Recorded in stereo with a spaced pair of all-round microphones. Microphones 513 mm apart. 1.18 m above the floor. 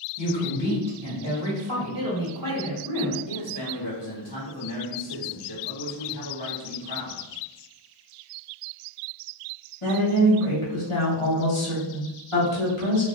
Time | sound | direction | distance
0.2 | a woman speaking | 45° right (ahead or behind) | 1.7 m
1.9 | a woman speaking | 40° right (ahead or behind) | 1.4 m
3.3 | a man speaking | 50° left (ahead or behind) | 2.0 m
9.8 | a woman speaking | 70° left (ahead or behind) | 1.5 m